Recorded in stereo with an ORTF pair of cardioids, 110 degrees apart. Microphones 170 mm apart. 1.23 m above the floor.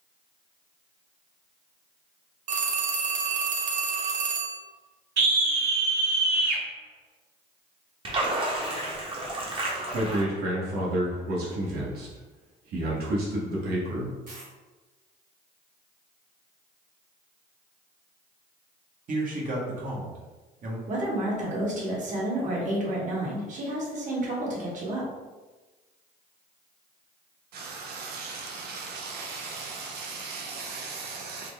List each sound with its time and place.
2.5 s a phone ringing: 45° right, 0.6 m
5.2 s a scream: 70° right, 1.1 m
8.1 s a splash: 30° right, 1.0 m
9.9 s a man speaking: 60° right, 1.1 m
14.3 s a dropped coin: 50° right, 1.8 m
19.1 s a man speaking: 50° right, 1.1 m
20.9 s a woman speaking: 45° right, 1.4 m
27.5 s frying: 65° right, 0.6 m